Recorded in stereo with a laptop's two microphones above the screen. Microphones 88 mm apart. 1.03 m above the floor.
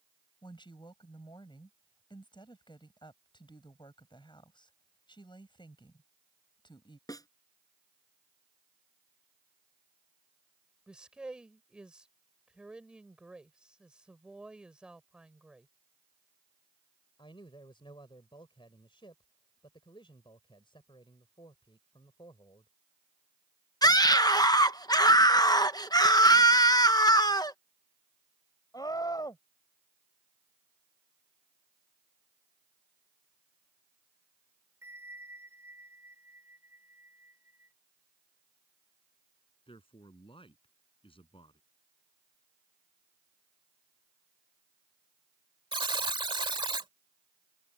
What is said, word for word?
When she woke in the morning, instead of getting up to do the work of the house, she lay thinking, to eat. Biscay is Pyrenean grace, as Savoy is Alpine grape. I knew there was no other bulkhead in the ship, but the collision bulkhead separating the forepeak from the forehold. Oh! Therefore, light is a body.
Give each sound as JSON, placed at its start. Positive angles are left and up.
{"t": 0.4, "sound": "a woman speaking", "side_deg": 60}
{"t": 7.1, "sound": "a snare drum", "side_deg": 40}
{"t": 10.9, "sound": "a man speaking", "side_deg": -10}
{"t": 17.2, "sound": "a man speaking", "side_deg": 70}
{"t": 23.8, "sound": "a scream", "side_deg": 45}
{"t": 28.7, "sound": "a scream", "side_deg": 45}
{"t": 34.8, "sound": "a bell", "side_deg": -25}
{"t": 39.7, "sound": "a man speaking", "side_deg": 85}
{"t": 45.7, "sound": "a buzzer", "side_deg": -65}